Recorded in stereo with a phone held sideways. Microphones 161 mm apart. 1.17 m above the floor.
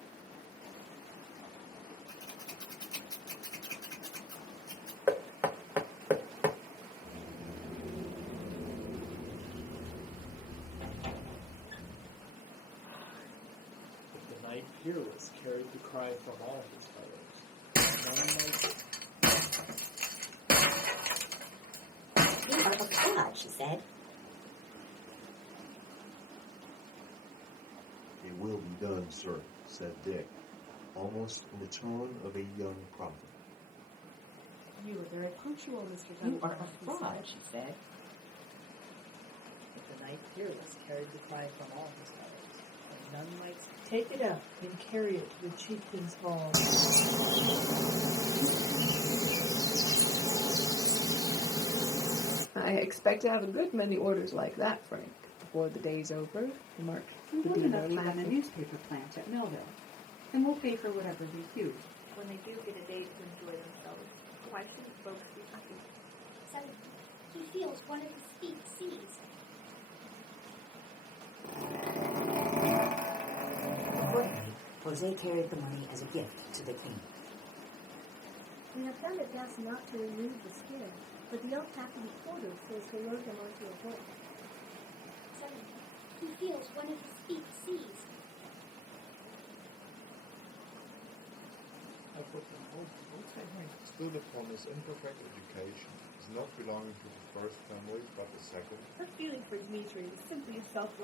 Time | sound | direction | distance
2.1 | scissors | 25° left (ahead or behind) | 0.6 m
5.1 | knocking | 10° right (ahead or behind) | 0.6 m
7.0 | a sliding door | 40° right (ahead or behind) | 1.1 m
12.8 | whispering | 10° left (ahead or behind) | 0.5 m
14.1 | a man speaking | 40° left (ahead or behind) | 0.7 m
17.8 | breaking glass | 65° right (ahead or behind) | 0.6 m
22.5 | a woman speaking | 40° right (ahead or behind) | 1.1 m
28.2 | a man speaking | 20° right (ahead or behind) | 0.8 m
34.8 | a woman speaking | 35° right (ahead or behind) | 0.7 m
36.2 | a woman speaking | 30° right (ahead or behind) | 0.5 m
39.8 | a man speaking | 55° right (ahead or behind) | 0.7 m
43.9 | a woman speaking | 45° right (ahead or behind) | 1.2 m
46.5 | a bird | 20° right (ahead or behind) | 0.5 m
52.5 | a woman speaking | 20° left (ahead or behind) | 0.6 m
57.3 | a woman speaking | 65° left (ahead or behind) | 0.5 m
62.1 | a woman speaking | 10° left (ahead or behind) | 0.9 m
66.5 | a woman speaking | 35° left (ahead or behind) | 1.1 m
71.4 | a zipper | 50° right (ahead or behind) | 1.0 m
74.0 | a man speaking | 15° left (ahead or behind) | 1.0 m
78.7 | a woman speaking | 15° right (ahead or behind) | 0.5 m
85.3 | a woman speaking | 35° left (ahead or behind) | 0.9 m
92.1 | a man speaking | 60° left (ahead or behind) | 0.9 m
93.8 | a man speaking | 60° left (ahead or behind) | 0.6 m
99.0 | a woman speaking | 40° right (ahead or behind) | 1.2 m